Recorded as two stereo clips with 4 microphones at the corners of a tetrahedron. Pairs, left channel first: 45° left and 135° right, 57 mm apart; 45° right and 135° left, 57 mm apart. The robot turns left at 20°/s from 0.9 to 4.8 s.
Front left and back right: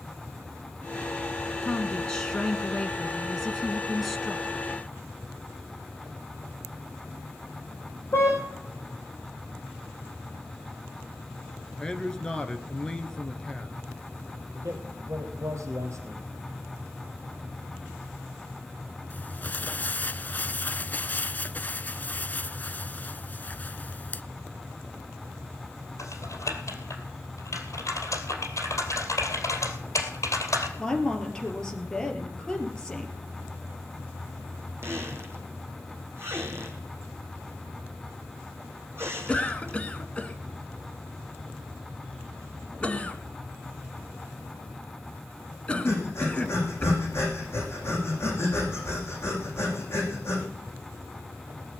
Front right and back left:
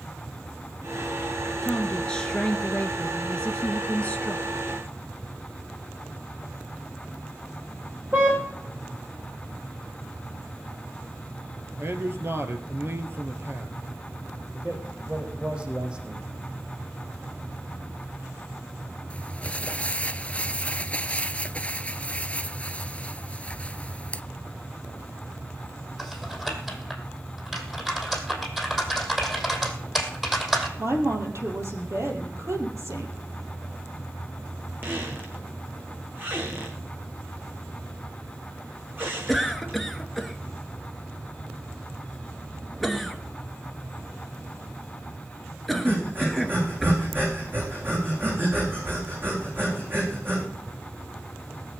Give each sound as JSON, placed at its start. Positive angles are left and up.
{"t": 1.6, "sound": "a woman speaking", "azimuth_deg": 10, "distance_m": 1.1}
{"t": 8.1, "sound": "a car horn", "azimuth_deg": 90, "distance_m": 5.0}
{"t": 11.8, "sound": "a man speaking", "azimuth_deg": 120, "distance_m": 1.6}
{"t": 14.5, "sound": "a man speaking", "azimuth_deg": -155, "distance_m": 3.5}
{"t": 19.1, "sound": "crumpling", "azimuth_deg": 10, "distance_m": 0.5}
{"t": 26.0, "sound": "typing on a keyboard", "azimuth_deg": 55, "distance_m": 2.5}
{"t": 30.8, "sound": "a woman speaking", "azimuth_deg": 120, "distance_m": 3.0}
{"t": 34.8, "sound": "a squeak", "azimuth_deg": -175, "distance_m": 3.0}
{"t": 39.3, "sound": "a cough", "azimuth_deg": 45, "distance_m": 1.5}
{"t": 45.9, "sound": "breathing", "azimuth_deg": 85, "distance_m": 5.5}